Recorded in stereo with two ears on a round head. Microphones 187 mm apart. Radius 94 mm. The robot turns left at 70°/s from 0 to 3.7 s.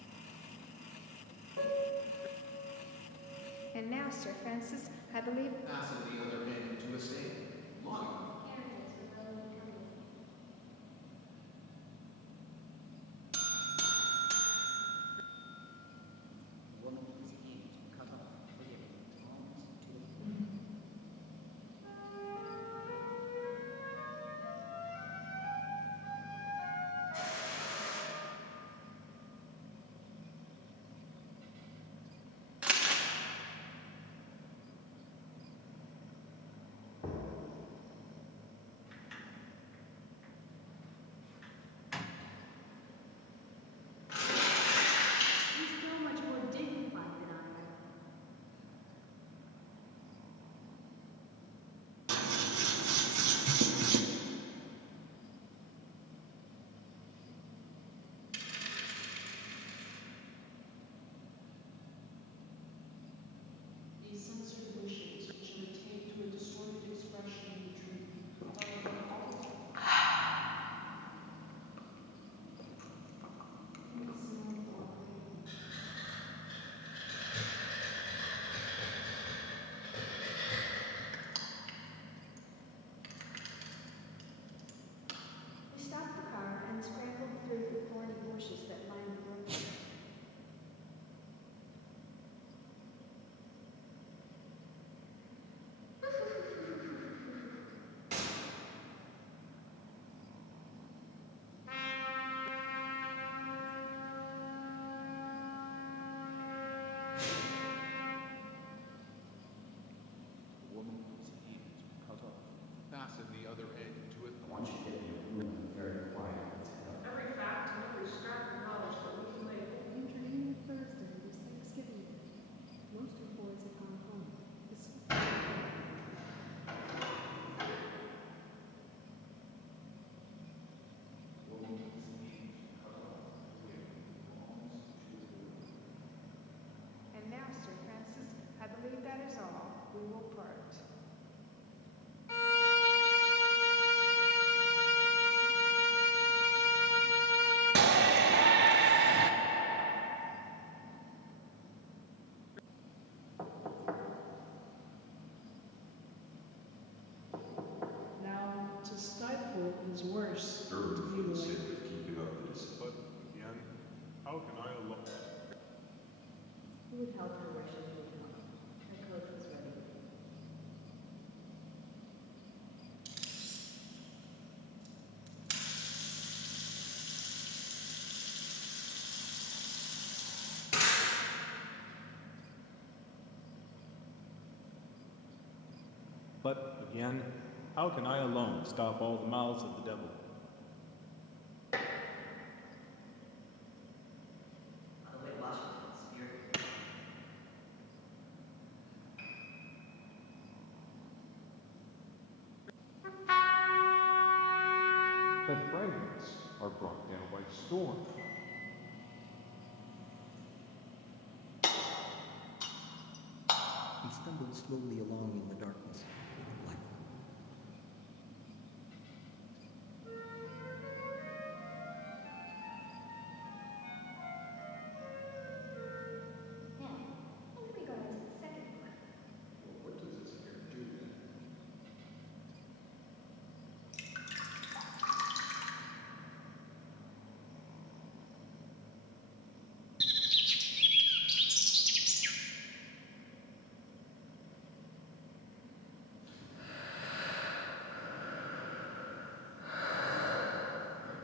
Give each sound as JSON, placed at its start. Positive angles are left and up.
{"t": 1.6, "sound": "a piano", "azimuth_deg": -100, "distance_m": 1.4}
{"t": 3.7, "sound": "a woman speaking", "side_deg": 40, "distance_m": 0.7}
{"t": 5.7, "sound": "a man speaking", "side_deg": 75, "distance_m": 3.0}
{"t": 8.4, "sound": "a woman speaking", "side_deg": 75, "distance_m": 3.5}
{"t": 13.3, "sound": "a buzzer", "side_deg": -30, "distance_m": 1.3}
{"t": 16.7, "sound": "a man speaking", "side_deg": -65, "distance_m": 1.1}
{"t": 20.2, "sound": "a whoosh", "side_deg": 30, "distance_m": 3.0}
{"t": 21.8, "sound": "a flute", "side_deg": 50, "distance_m": 1.9}
{"t": 27.1, "sound": "a gunshot", "side_deg": 60, "distance_m": 3.0}
{"t": 32.6, "sound": "crumpling", "side_deg": -5, "distance_m": 1.1}
{"t": 37.0, "sound": "a thud", "side_deg": 30, "distance_m": 2.5}
{"t": 38.9, "sound": "a sliding door", "side_deg": 0, "distance_m": 0.6}
{"t": 42.2, "sound": "crumpling", "side_deg": 60, "distance_m": 3.5}
{"t": 45.5, "sound": "a woman speaking", "side_deg": -60, "distance_m": 1.0}
{"t": 52.1, "sound": "scissors", "side_deg": -90, "distance_m": 0.5}
{"t": 58.3, "sound": "a dropped coin", "side_deg": -40, "distance_m": 1.6}
{"t": 64.0, "sound": "a woman speaking", "side_deg": 20, "distance_m": 2.5}
{"t": 68.4, "sound": "a pop", "side_deg": 50, "distance_m": 1.0}
{"t": 73.8, "sound": "a woman speaking", "side_deg": 45, "distance_m": 4.0}
{"t": 75.5, "sound": "breathing", "side_deg": 45, "distance_m": 3.5}
{"t": 81.1, "sound": "crushing", "side_deg": -35, "distance_m": 1.0}
{"t": 85.7, "sound": "a woman speaking", "side_deg": 25, "distance_m": 1.6}
{"t": 89.5, "sound": "a whoosh", "side_deg": -30, "distance_m": 0.7}
{"t": 96.0, "sound": "laughter", "side_deg": 80, "distance_m": 2.5}
{"t": 98.1, "sound": "a gunshot", "side_deg": -35, "distance_m": 1.3}
{"t": 101.7, "sound": "a trumpet", "side_deg": 45, "distance_m": 0.9}
{"t": 107.1, "sound": "a whoosh", "side_deg": 60, "distance_m": 4.0}
{"t": 110.6, "sound": "a man speaking", "side_deg": -25, "distance_m": 0.7}
{"t": 112.9, "sound": "a man speaking", "side_deg": 5, "distance_m": 0.8}
{"t": 114.4, "sound": "a man speaking", "side_deg": 15, "distance_m": 4.0}
{"t": 117.0, "sound": "a woman speaking", "side_deg": 75, "distance_m": 4.0}
{"t": 119.9, "sound": "a woman speaking", "side_deg": -40, "distance_m": 0.7}
{"t": 125.1, "sound": "a sliding door", "side_deg": 15, "distance_m": 2.0}
{"t": 131.3, "sound": "a man speaking", "side_deg": 65, "distance_m": 4.0}
{"t": 137.1, "sound": "a woman speaking", "side_deg": -5, "distance_m": 1.1}
{"t": 142.3, "sound": "a violin", "side_deg": 15, "distance_m": 0.6}
{"t": 147.8, "sound": "a shout", "side_deg": -55, "distance_m": 0.7}
{"t": 153.4, "sound": "knocking", "side_deg": -10, "distance_m": 1.0}
{"t": 158.2, "sound": "a woman speaking", "side_deg": -35, "distance_m": 0.7}
{"t": 160.7, "sound": "a man speaking", "side_deg": 0, "distance_m": 2.5}
{"t": 162.8, "sound": "a man speaking", "side_deg": 5, "distance_m": 0.9}
{"t": 165.1, "sound": "a cowbell", "side_deg": 65, "distance_m": 3.0}
{"t": 166.9, "sound": "a woman speaking", "side_deg": -40, "distance_m": 1.2}
{"t": 173.1, "sound": "tape being pulled", "side_deg": -60, "distance_m": 1.5}
{"t": 175.6, "sound": "a running tap", "side_deg": 60, "distance_m": 1.3}
{"t": 180.7, "sound": "breaking glass", "side_deg": 35, "distance_m": 3.0}
{"t": 186.4, "sound": "a man speaking", "side_deg": 25, "distance_m": 0.5}
{"t": 191.7, "sound": "dishes clattering", "side_deg": 15, "distance_m": 1.3}
{"t": 195.0, "sound": "a man speaking", "side_deg": 70, "distance_m": 3.5}
{"t": 196.5, "sound": "a clap", "side_deg": -30, "distance_m": 0.7}
{"t": 199.2, "sound": "a piano", "side_deg": 35, "distance_m": 3.0}
{"t": 203.0, "sound": "a trumpet", "side_deg": 55, "distance_m": 0.9}
{"t": 205.5, "sound": "a man speaking", "side_deg": 20, "distance_m": 0.5}
{"t": 208.0, "sound": "a microwave", "side_deg": 60, "distance_m": 3.0}
{"t": 211.6, "sound": "hammering", "side_deg": 40, "distance_m": 0.9}
{"t": 214.0, "sound": "a man speaking", "side_deg": 50, "distance_m": 0.6}
{"t": 215.9, "sound": "a whoosh", "side_deg": 40, "distance_m": 1.4}
{"t": 220.0, "sound": "a flute", "side_deg": 35, "distance_m": 3.0}
{"t": 226.8, "sound": "a woman speaking", "side_deg": 20, "distance_m": 2.5}
{"t": 229.6, "sound": "a man speaking", "side_deg": 5, "distance_m": 3.5}
{"t": 233.9, "sound": "dripping", "side_deg": 35, "distance_m": 1.0}
{"t": 240.0, "sound": "a bird", "side_deg": -5, "distance_m": 0.9}
{"t": 246.2, "sound": "breathing", "side_deg": 80, "distance_m": 4.0}